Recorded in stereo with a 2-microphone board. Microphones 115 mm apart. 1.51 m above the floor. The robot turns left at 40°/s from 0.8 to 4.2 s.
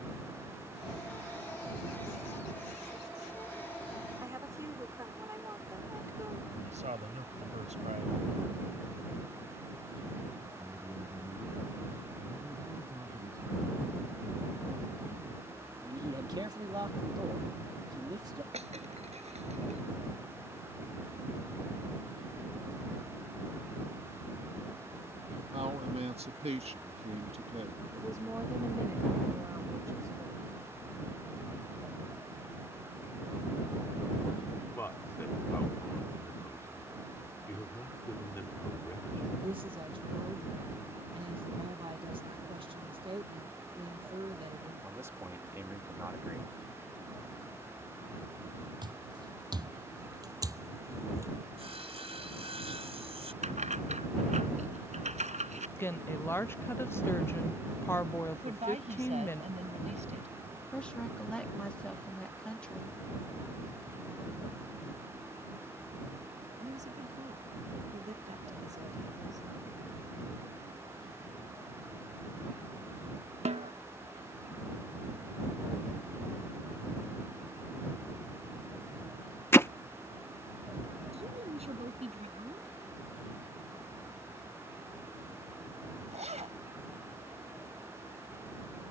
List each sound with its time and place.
4.2 s a woman speaking: 25° right (ahead or behind)
6.5 s a man speaking: 85° right
10.6 s a man speaking: 35° right (ahead or behind)
15.8 s a man speaking: 40° right (ahead or behind)
18.5 s breaking glass: 70° right (ahead or behind)
25.5 s a man speaking: 65° right (ahead or behind)
27.9 s a woman speaking: 25° right (ahead or behind)
34.8 s a man speaking: 20° left (ahead or behind)
39.4 s a woman speaking: 50° right (ahead or behind)
44.8 s a man speaking: 20° right (ahead or behind)
48.8 s footsteps: 40° right (ahead or behind); by 51.3 s 25° right (ahead or behind)
51.6 s sawing: 60° right (ahead or behind)
53.4 s keys jangling: 85° right
55.8 s a woman speaking: 20° left (ahead or behind)
58.4 s a woman speaking: 75° right (ahead or behind)
60.7 s a woman speaking: 10° left (ahead or behind)
66.6 s a woman speaking: 85° right
73.5 s a snare drum: 70° right (ahead or behind)
79.5 s hammering: 20° left (ahead or behind)
81.1 s a woman speaking: 65° right (ahead or behind)
86.1 s a zipper: 75° right (ahead or behind)